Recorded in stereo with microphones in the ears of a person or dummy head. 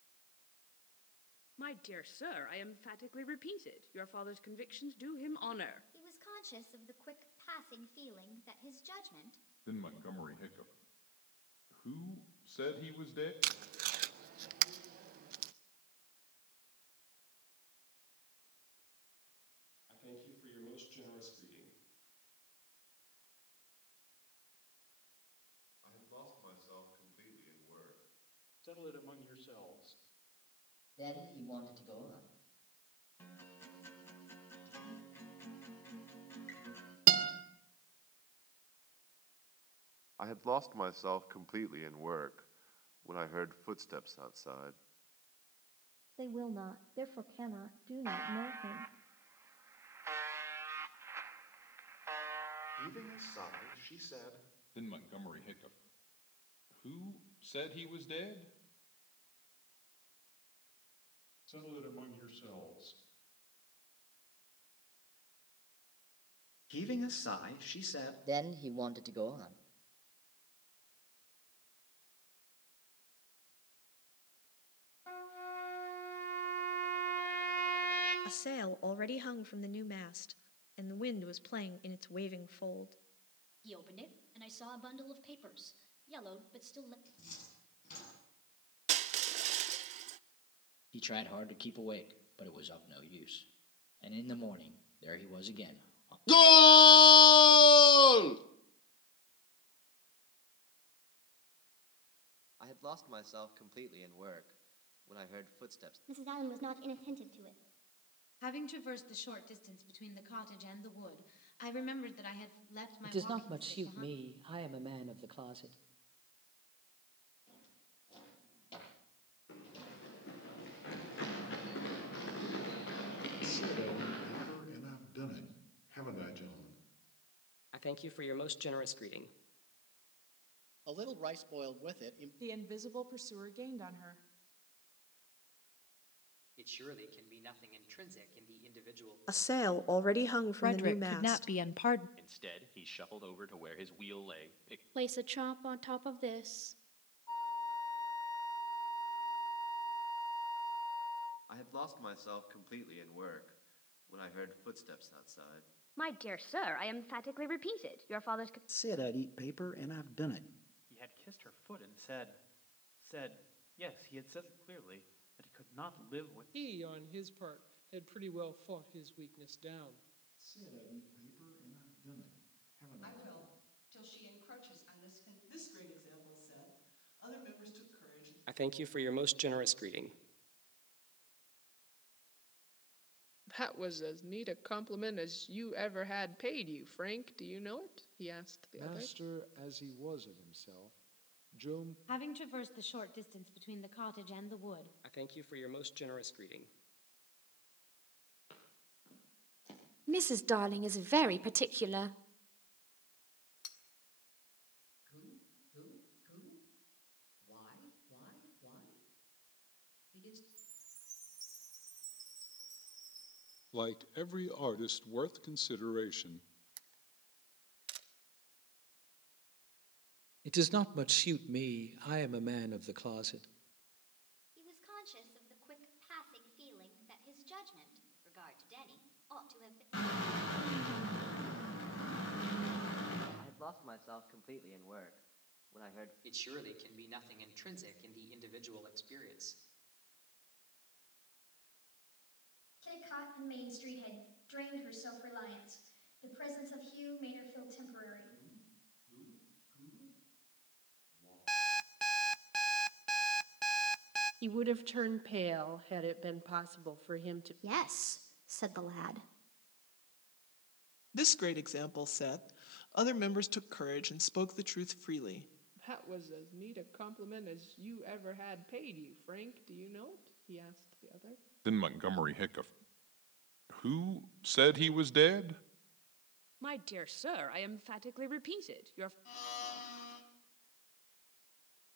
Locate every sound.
1.6 s a woman speaking: 45° left (ahead or behind), 0.6 m
5.9 s a woman speaking: 20° left (ahead or behind), 1.9 m
9.7 s a man speaking: 65° left (ahead or behind), 1.2 m
13.4 s tape being pulled: 55° right (ahead or behind), 0.6 m
19.9 s a man speaking: 45° left (ahead or behind), 6.5 m
25.8 s a man speaking: 70° left (ahead or behind), 5.5 m
28.6 s a man speaking: 35° left (ahead or behind), 4 m
31.0 s a man speaking: 25° left (ahead or behind), 8.5 m
33.2 s a guitar: 15° left (ahead or behind), 2.5 m
37.1 s a guitar: 50° right (ahead or behind), 1.9 m
40.2 s a man speaking: 15° right (ahead or behind), 0.5 m
46.2 s a woman speaking: 20° right (ahead or behind), 0.8 m
48.0 s a buzzer: 15° right (ahead or behind), 1.0 m
52.8 s a man speaking: 15° left (ahead or behind), 3 m
54.8 s a man speaking: 35° left (ahead or behind), 1.6 m
61.5 s a man speaking: 30° left (ahead or behind), 7.5 m
66.7 s a man speaking: 75° left (ahead or behind), 2 m
68.3 s a man speaking: 20° right (ahead or behind), 1.0 m
75.1 s a trumpet: 15° left (ahead or behind), 5 m
78.2 s a woman speaking: 55° left (ahead or behind), 0.8 m
83.6 s a woman speaking: centre (ahead or behind), 3 m
87.0 s a cupboard door: 50° left (ahead or behind), 8.5 m
88.9 s crushing: 40° right (ahead or behind), 0.6 m
90.9 s a man speaking: 25° left (ahead or behind), 1.5 m
96.3 s a shout: 25° left (ahead or behind), 0.8 m
102.6 s a man speaking: 25° right (ahead or behind), 1.2 m
106.1 s a woman speaking: 40° right (ahead or behind), 2 m
108.4 s a woman speaking: 50° left (ahead or behind), 2.5 m
113.0 s a man speaking: 25° right (ahead or behind), 1.4 m
117.5 s a drawer: 30° left (ahead or behind), 9.5 m
119.5 s running footsteps: 75° left (ahead or behind), 5 m; by 124.4 s 70° left (ahead or behind), 9 m
123.4 s a man speaking: 70° left (ahead or behind), 4.5 m
127.7 s a man speaking: 65° left (ahead or behind), 1.0 m
130.9 s a man speaking: 40° right (ahead or behind), 1.2 m
132.4 s a woman speaking: 20° right (ahead or behind), 1.4 m
136.6 s a man speaking: 15° right (ahead or behind), 3 m
139.3 s a woman speaking: 15° left (ahead or behind), 0.6 m
140.6 s a woman speaking: 45° left (ahead or behind), 0.6 m
142.2 s a man speaking: centre (ahead or behind), 1.2 m
144.9 s a woman speaking: 40° right (ahead or behind), 0.9 m
147.3 s a flute: 20° left (ahead or behind), 0.8 m
151.5 s a man speaking: 85° left, 1.6 m
156.0 s a woman speaking: 10° left (ahead or behind), 0.7 m
158.7 s a man speaking: 10° left (ahead or behind), 0.8 m
160.9 s a man speaking: 10° left (ahead or behind), 1.3 m
166.5 s a woman speaking: 35° right (ahead or behind), 1.0 m
170.4 s a man speaking: 20° left (ahead or behind), 10 m
173.0 s a woman speaking: 75° left (ahead or behind), 7.5 m
175.5 s a woman speaking: 80° left, 9.5 m
178.5 s a man speaking: 45° right (ahead or behind), 0.8 m
183.5 s a woman speaking: centre (ahead or behind), 0.5 m
188.8 s a man speaking: 30° right (ahead or behind), 0.7 m
192.1 s a woman speaking: 40° left (ahead or behind), 1.1 m
195.0 s a man speaking: 55° left (ahead or behind), 0.8 m
198.5 s footsteps: 45° left (ahead or behind), 6.5 m; by 199.8 s 35° left (ahead or behind), 7.5 m
200.1 s a woman speaking: 15° right (ahead or behind), 0.7 m
203.6 s cutlery clinking: 30° left (ahead or behind), 1.1 m
205.1 s a man speaking: 75° left (ahead or behind), 5.5 m
210.5 s a chime: 20° right (ahead or behind), 3 m
213.7 s a man speaking: 25° left (ahead or behind), 0.5 m
216.8 s a camera shutter: 25° right (ahead or behind), 0.5 m
220.4 s a man speaking: 55° right (ahead or behind), 0.7 m
224.6 s a woman speaking: 5° right (ahead or behind), 4.5 m
229.9 s a drill: 90° left, 6.5 m
233.4 s a man speaking: 10° left (ahead or behind), 1.1 m
236.2 s a man speaking: 20° right (ahead or behind), 3.5 m
242.8 s a woman speaking: 85° left, 8 m
248.2 s a man speaking: 50° left (ahead or behind), 9 m
251.5 s an alarm clock: 5° left (ahead or behind), 0.6 m
254.4 s a woman speaking: 35° right (ahead or behind), 0.8 m
257.6 s a woman speaking: 70° right (ahead or behind), 0.7 m
261.1 s a woman speaking: 60° left (ahead or behind), 0.7 m
265.8 s a woman speaking: 35° right (ahead or behind), 0.9 m
271.6 s a man speaking: 60° right (ahead or behind), 0.5 m
276.6 s a woman speaking: 35° right (ahead or behind), 0.6 m
279.2 s a blender: 50° left (ahead or behind), 1.9 m